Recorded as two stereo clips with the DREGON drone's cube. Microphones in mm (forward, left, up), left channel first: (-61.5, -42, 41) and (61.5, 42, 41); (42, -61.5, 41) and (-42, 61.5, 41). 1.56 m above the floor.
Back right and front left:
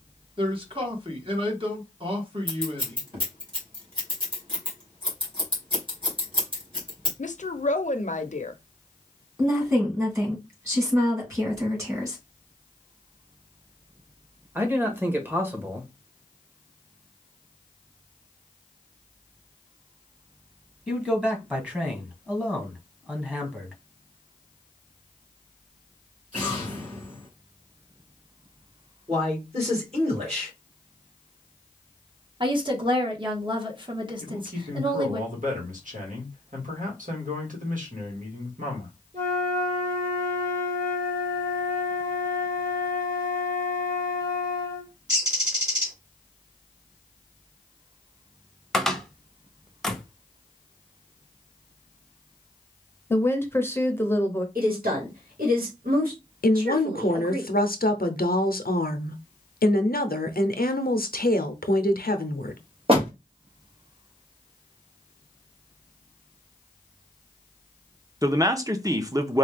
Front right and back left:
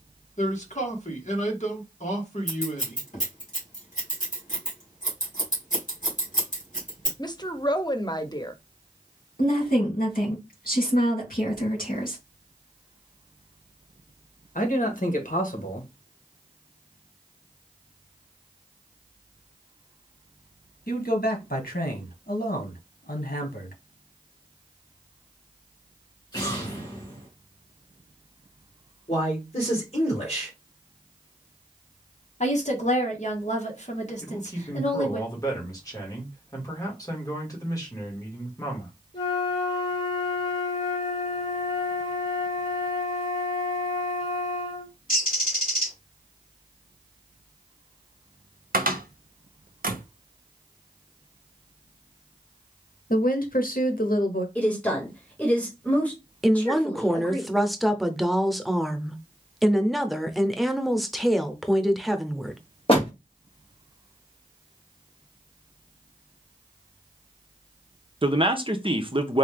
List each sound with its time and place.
0.4 s a man speaking: 20° right, 1.5 m
2.5 s scissors: 20° right, 2.5 m
7.2 s a woman speaking: 115° right, 0.6 m
9.4 s a woman speaking: 35° right, 2.5 m
14.6 s a man speaking: 40° right, 1.3 m
20.9 s a man speaking: 50° right, 1.4 m
26.3 s an explosion: 5° left, 2.5 m
29.1 s a man speaking: 10° right, 3 m
32.4 s a woman speaking: 20° right, 1.3 m
34.2 s a man speaking: 10° left, 1.5 m
39.1 s a flute: straight ahead, 3 m
45.1 s a bird: 30° right, 3 m
48.7 s a cupboard door: 125° left, 0.6 m
53.1 s a woman speaking: 70° right, 0.8 m
54.5 s a woman speaking: 25° left, 1.4 m
56.4 s a woman speaking: 145° right, 0.6 m
62.9 s a door slam: 10° right, 1.4 m
68.2 s a man speaking: 90° left, 0.6 m